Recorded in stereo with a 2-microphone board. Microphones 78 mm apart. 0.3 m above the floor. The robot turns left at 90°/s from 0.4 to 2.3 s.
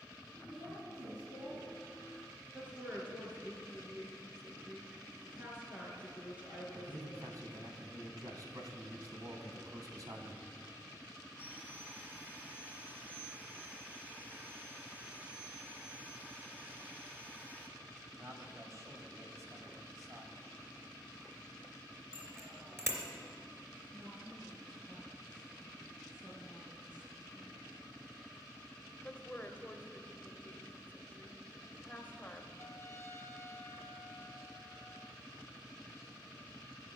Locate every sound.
0.5 s a woman speaking: 20° left, 5 m; by 1.7 s 95° right, 5 m
2.5 s a woman speaking: 20° right (ahead or behind), 4.5 m
6.7 s a man speaking: 50° right (ahead or behind), 2 m
11.4 s sawing: 20° right (ahead or behind), 1.5 m
18.1 s a man speaking: 45° right (ahead or behind), 1.9 m
22.1 s a bicycle bell: 30° right (ahead or behind), 2.5 m
23.9 s a woman speaking: 75° right (ahead or behind), 3.5 m
29.0 s a woman speaking: 20° left (ahead or behind), 1.0 m
32.6 s a trumpet: 25° left (ahead or behind), 1.3 m